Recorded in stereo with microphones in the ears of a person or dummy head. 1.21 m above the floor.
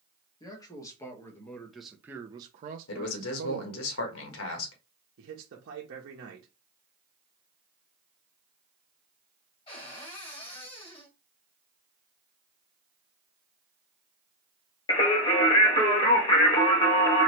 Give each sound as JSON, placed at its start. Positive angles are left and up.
{"t": 0.4, "sound": "a man speaking", "side_deg": 25, "distance_m": 1.6}
{"t": 2.9, "sound": "a man speaking", "side_deg": 80, "distance_m": 1.5}
{"t": 5.2, "sound": "a man speaking", "side_deg": -55, "distance_m": 1.2}
{"t": 9.7, "sound": "a cupboard door", "side_deg": 35, "distance_m": 2.5}
{"t": 14.9, "sound": "singing", "side_deg": 30, "distance_m": 1.4}